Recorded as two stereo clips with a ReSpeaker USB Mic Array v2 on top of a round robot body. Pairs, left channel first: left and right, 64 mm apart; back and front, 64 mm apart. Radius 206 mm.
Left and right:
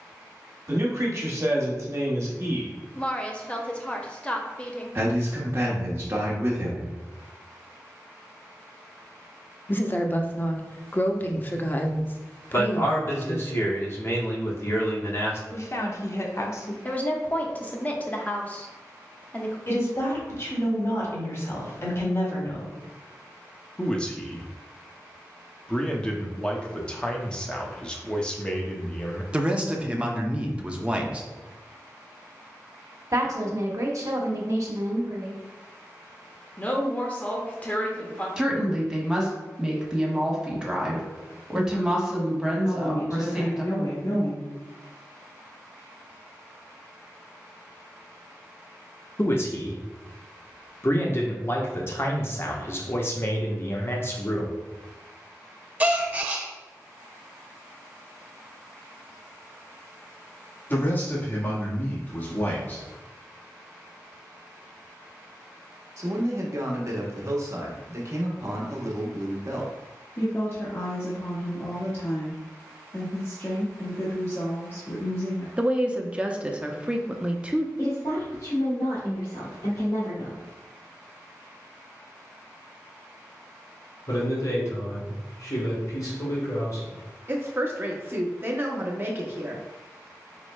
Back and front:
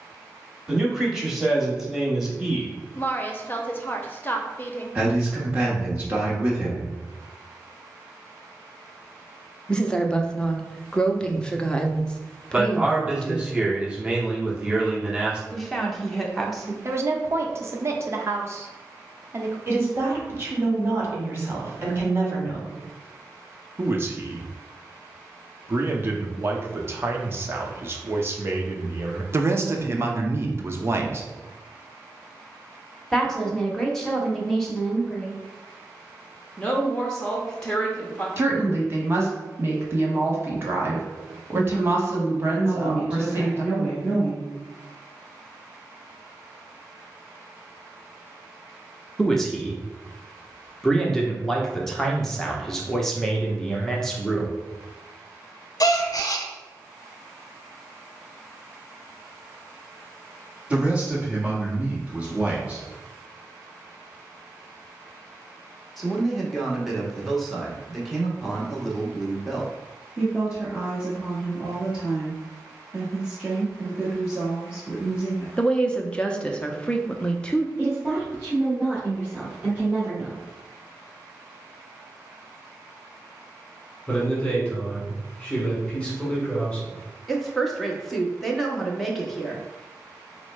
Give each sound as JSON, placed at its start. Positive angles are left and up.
{"t": 0.7, "sound": "a man speaking", "azimuth_deg": -80, "distance_m": 1.6}
{"t": 3.0, "sound": "a woman speaking", "azimuth_deg": 145, "distance_m": 1.0}
{"t": 5.0, "sound": "a man speaking", "azimuth_deg": -60, "distance_m": 1.3}
{"t": 9.7, "sound": "a woman speaking", "azimuth_deg": 115, "distance_m": 0.9}
{"t": 12.5, "sound": "a man speaking", "azimuth_deg": 65, "distance_m": 1.8}
{"t": 15.5, "sound": "a woman speaking", "azimuth_deg": 90, "distance_m": 1.1}
{"t": 16.9, "sound": "a woman speaking", "azimuth_deg": 30, "distance_m": 1.1}
{"t": 19.7, "sound": "a woman speaking", "azimuth_deg": 50, "distance_m": 1.9}
{"t": 23.8, "sound": "a man speaking", "azimuth_deg": 20, "distance_m": 1.1}
{"t": 29.3, "sound": "a man speaking", "azimuth_deg": -25, "distance_m": 1.0}
{"t": 33.1, "sound": "a woman speaking", "azimuth_deg": -100, "distance_m": 1.4}
{"t": 36.6, "sound": "a woman speaking", "azimuth_deg": 115, "distance_m": 1.2}
{"t": 38.4, "sound": "a woman speaking", "azimuth_deg": -20, "distance_m": 1.6}
{"t": 42.6, "sound": "a woman speaking", "azimuth_deg": 75, "distance_m": 1.5}
{"t": 49.2, "sound": "a man speaking", "azimuth_deg": 100, "distance_m": 1.0}
{"t": 55.8, "sound": "a gasp", "azimuth_deg": -155, "distance_m": 0.8}
{"t": 60.7, "sound": "a man speaking", "azimuth_deg": 55, "distance_m": 1.4}
{"t": 66.0, "sound": "a man speaking", "azimuth_deg": -90, "distance_m": 1.3}
{"t": 70.2, "sound": "a woman speaking", "azimuth_deg": 65, "distance_m": 1.4}
{"t": 75.6, "sound": "a woman speaking", "azimuth_deg": -130, "distance_m": 0.9}
{"t": 77.8, "sound": "a woman speaking", "azimuth_deg": 70, "distance_m": 2.0}
{"t": 84.1, "sound": "a man speaking", "azimuth_deg": 100, "distance_m": 2.0}
{"t": 87.3, "sound": "a woman speaking", "azimuth_deg": -95, "distance_m": 1.3}